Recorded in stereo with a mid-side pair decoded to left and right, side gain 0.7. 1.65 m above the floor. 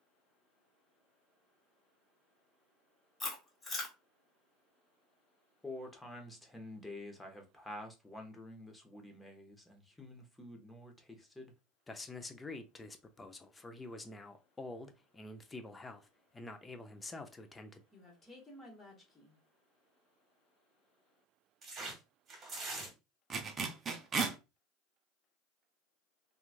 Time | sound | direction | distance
3.2 | chewing | 25° left | 1.8 m
5.6 | a man speaking | 10° left | 0.9 m
11.9 | a man speaking | 15° left | 0.5 m
17.9 | a woman speaking | 20° left | 1.5 m
21.6 | tearing paper | 35° right | 1.7 m
23.3 | a zipper | 30° right | 0.5 m